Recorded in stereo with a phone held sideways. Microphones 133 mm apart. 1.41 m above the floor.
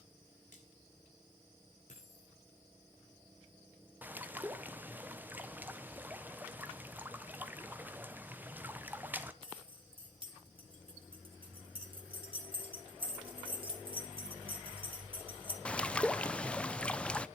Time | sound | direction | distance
0.5 | a splash | 80° left | 4 m
1.9 | a dropped coin | 60° left (ahead or behind) | 8 m
4.0 | a bird | 15° right (ahead or behind) | 1.0 m
9.4 | keys jangling | 40° right (ahead or behind) | 2.5 m
15.7 | a bird | 10° left (ahead or behind) | 0.5 m